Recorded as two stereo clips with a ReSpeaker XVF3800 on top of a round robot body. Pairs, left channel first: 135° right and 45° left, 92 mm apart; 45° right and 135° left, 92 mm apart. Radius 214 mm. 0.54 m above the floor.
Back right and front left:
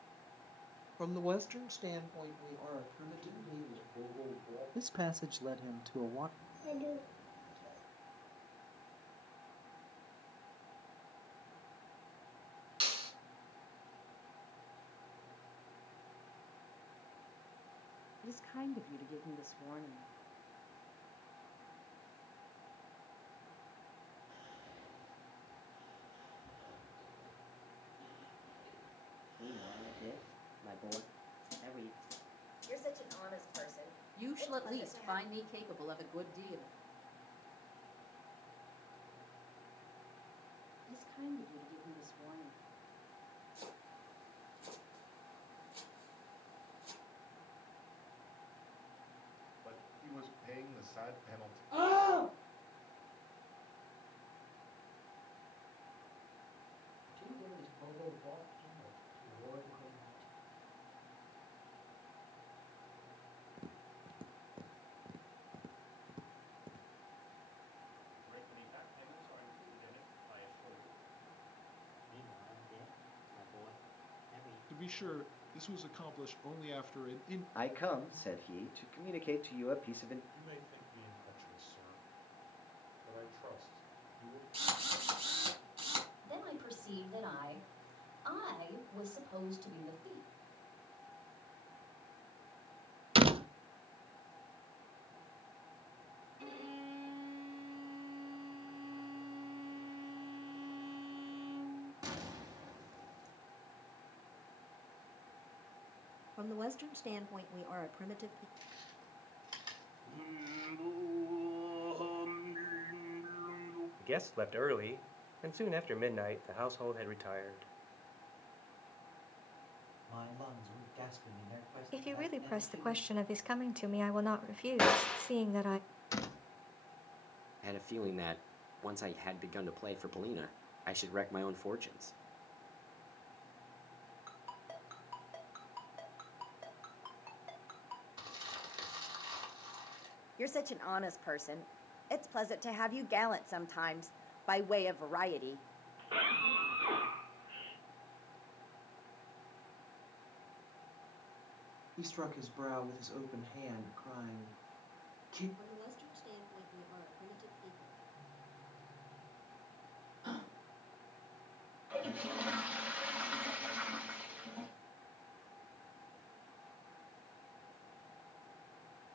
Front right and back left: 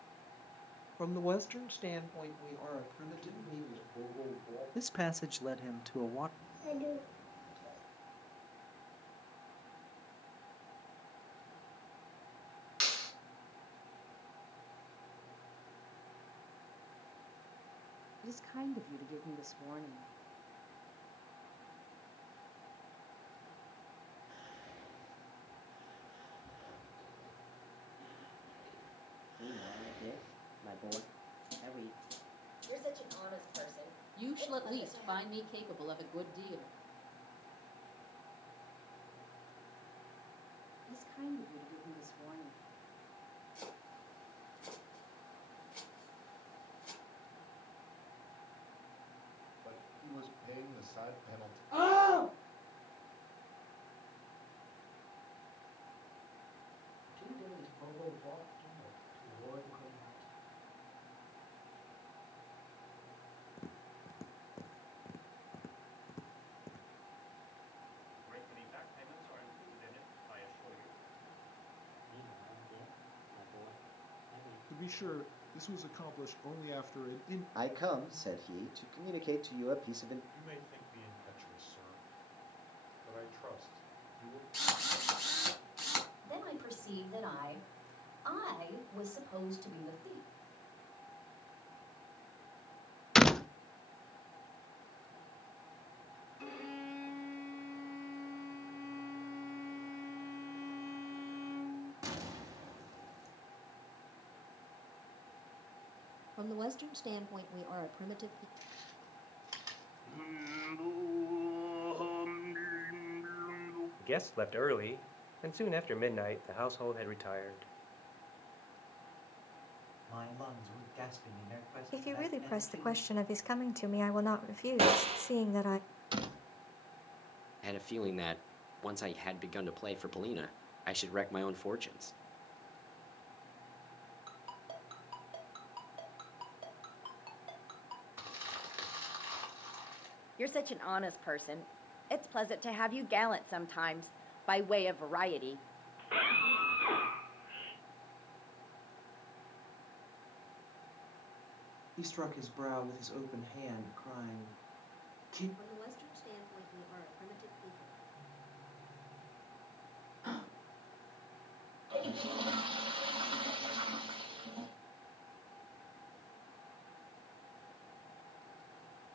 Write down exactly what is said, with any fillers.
From the Western standpoint, we are a primitive being with global evolvement. This passage led him to a water. It is kind of you to give me this warning. You know, I did. My boy. I read. You're such an honest person. You shall at least find me capable of a good deal. It is kind of you to give me this warning. But he was paying the side penalty. Oh! Two days Bobo brought Enoch to Lord the Grey Mountain. A great many back payments are included in it, I assure you. Meanwhile, Deb, my boy, Harry. To be sure, this was accomplished only after an in- I come, said he, to communicate to you a piece of... In- you may think me impetuous, sir, but I trust you will... Then I perceived that I, I was supposed to be the thief. From the Western standpoint, we are a primitive... The guests left early, and soon after midnight, the household had retired. My lungs were gasping in their quest. If you really press the question of his coming to me, I will not refuse, seeing that I... I had a feeling that, once I had begun to play for Polina, I should wreck my own fortunes. You're such an honest person. It's pleasant to have you gallant sometimes, by way of variety. He struck his brow with his open hand, crying, Keep... From the Western standpoint, we are a primitive people.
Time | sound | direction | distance
1.0 | a woman speaking | 55° right | 0.9 m
3.1 | a man speaking | 55° left | 4 m
4.8 | a man speaking | 40° left | 0.7 m
6.4 | a child speaking | 60° left | 5.5 m
12.8 | a clap | 40° left | 4.5 m
18.2 | a woman speaking | 170° left | 0.8 m
24.3 | whispering | 45° left | 4 m
29.4 | a man speaking | 90° left | 1.4 m
30.9 | a dropped coin | 165° left | 1.2 m
32.7 | a woman speaking | 165° left | 2.5 m
34.2 | a woman speaking | 100° left | 1.5 m
40.9 | a woman speaking | 75° left | 1.9 m
43.5 | chopping | 35° left | 6 m
49.6 | a man speaking | 120° left | 2.5 m
51.7 | a scream | 75° left | 3.5 m
57.1 | a man speaking | 60° left | 6 m
63.6 | tapping | 15° left | 0.7 m
68.2 | a man speaking | 45° left | 5 m
72.1 | a man speaking | 140° left | 2.5 m
74.7 | a man speaking | 60° right | 1.1 m
77.5 | a man speaking | 160° left | 1.3 m
80.3 | a man speaking | 55° left | 3 m
84.5 | a drill | 45° left | 3.5 m
86.2 | a woman speaking | 75° left | 3.5 m
93.2 | a door slam | 40° left | 0.5 m
96.4 | a violin | 45° left | 5.5 m
102.0 | an explosion | 90° left | 1.7 m
106.4 | a woman speaking | 110° left | 0.9 m
108.6 | chewing | 85° left | 3 m
110.1 | singing | 60° left | 0.9 m
114.0 | a man speaking | straight ahead | 0.9 m
120.1 | a man speaking | 55° left | 5 m
121.9 | a woman speaking | 20° right | 0.9 m
124.8 | a gunshot | 145° left | 0.6 m
126.1 | a door slam | 170° left | 0.8 m
127.6 | a man speaking | 40° left | 0.9 m
134.3 | a ringtone | 110° left | 2 m
138.2 | crumpling | 70° left | 3 m
140.4 | a woman speaking | 105° right | 0.6 m
146.0 | a scream | 65° left | 2.5 m
152.0 | a woman speaking | 85° left | 2.5 m
155.6 | a woman speaking | 30° left | 2.5 m
158.2 | a phone buzzing | 155° left | 1.7 m
160.2 | a gasp | 70° left | 3 m
161.9 | a toilet flushing | 115° left | 1.3 m